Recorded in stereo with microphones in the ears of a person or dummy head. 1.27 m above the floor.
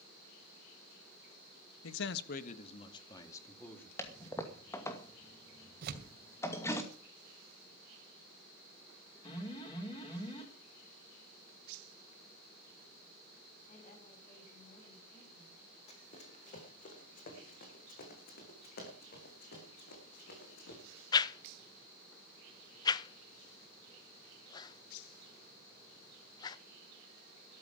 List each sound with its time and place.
1.8 s a man speaking: 80° left, 1.4 m; by 3.9 s 10° left (ahead or behind), 3 m
4.0 s a toilet flushing: 15° left (ahead or behind), 2 m
5.8 s tearing paper: 60° right (ahead or behind), 2.5 m
9.2 s an alarm: 25° left (ahead or behind), 4 m
13.7 s a woman speaking: 45° left (ahead or behind), 7.5 m
15.9 s running footsteps: 35° left (ahead or behind), 3 m; by 21.0 s 65° left (ahead or behind), 6.5 m
21.1 s a whoosh: 20° left (ahead or behind), 0.7 m